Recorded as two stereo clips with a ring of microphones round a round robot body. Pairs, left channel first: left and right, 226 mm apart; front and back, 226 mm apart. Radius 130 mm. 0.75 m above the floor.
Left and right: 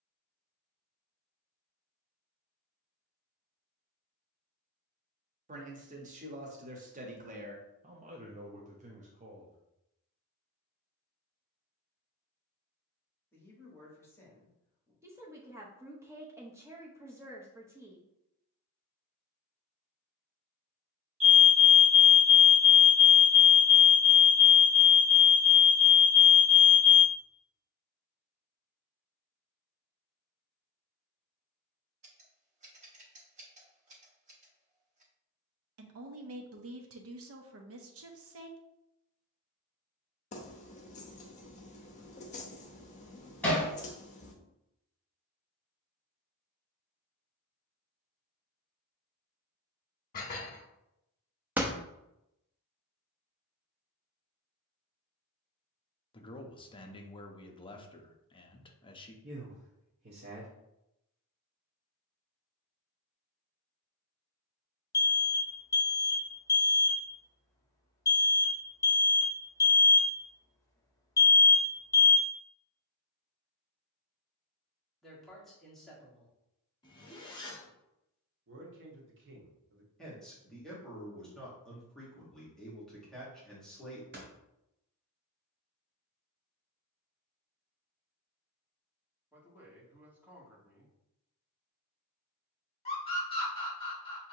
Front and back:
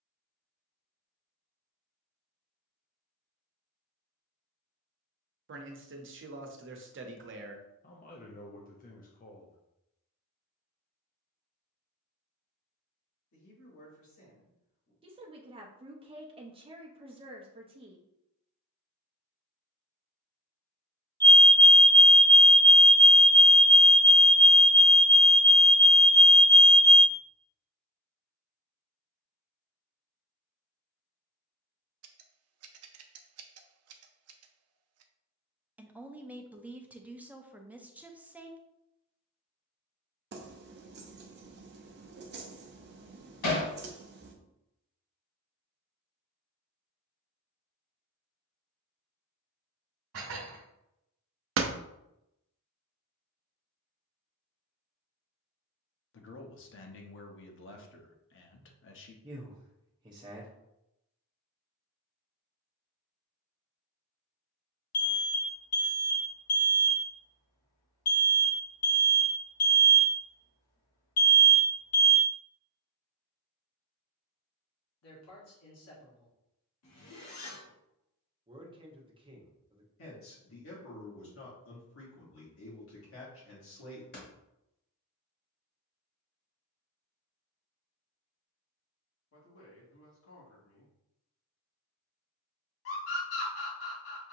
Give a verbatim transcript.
For an instant, she lost their steady glare. How am I to know what the thing was called? The Hebrew word for sin. She said we could have fruitcake and cherry preserves for tea. And only made believe to do so for mischief's sake? The girl was standing where we had left her, and, as she... You, he said. They're parts inseparable. Word came to the king. The... Hence, the emperor was not unfrequently able to catch and slay... By the way, who has conquered me?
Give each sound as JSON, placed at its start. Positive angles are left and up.
{"t": 5.5, "sound": "a man speaking", "azimuth_deg": -150, "distance_m": 0.9}
{"t": 7.8, "sound": "a man speaking", "azimuth_deg": -40, "distance_m": 0.7}
{"t": 13.3, "sound": "a man speaking", "azimuth_deg": 10, "distance_m": 1.9}
{"t": 15.0, "sound": "a woman speaking", "azimuth_deg": -155, "distance_m": 0.7}
{"t": 21.2, "sound": "a fire alarm", "azimuth_deg": -70, "distance_m": 1.5}
{"t": 32.0, "sound": "scissors", "azimuth_deg": -155, "distance_m": 0.5}
{"t": 35.8, "sound": "a woman speaking", "azimuth_deg": -95, "distance_m": 0.8}
{"t": 40.3, "sound": "keys jangling", "azimuth_deg": 145, "distance_m": 0.7}
{"t": 43.4, "sound": "hammering", "azimuth_deg": 5, "distance_m": 2.0}
{"t": 50.1, "sound": "dishes clattering", "azimuth_deg": 150, "distance_m": 1.0}
{"t": 51.6, "sound": "a door slam", "azimuth_deg": -170, "distance_m": 0.6}
{"t": 56.1, "sound": "a man speaking", "azimuth_deg": 25, "distance_m": 0.8}
{"t": 59.2, "sound": "a man speaking", "azimuth_deg": -115, "distance_m": 1.0}
{"t": 64.9, "sound": "an alarm", "azimuth_deg": 15, "distance_m": 1.1}
{"t": 75.0, "sound": "a man speaking", "azimuth_deg": 0, "distance_m": 1.5}
{"t": 76.8, "sound": "a zipper", "azimuth_deg": 20, "distance_m": 1.4}
{"t": 78.5, "sound": "a man speaking", "azimuth_deg": -115, "distance_m": 1.2}
{"t": 80.0, "sound": "a man speaking", "azimuth_deg": 5, "distance_m": 1.6}
{"t": 84.1, "sound": "a door slam", "azimuth_deg": -45, "distance_m": 2.0}
{"t": 89.3, "sound": "a man speaking", "azimuth_deg": -10, "distance_m": 2.0}
{"t": 92.8, "sound": "a scream", "azimuth_deg": 25, "distance_m": 2.5}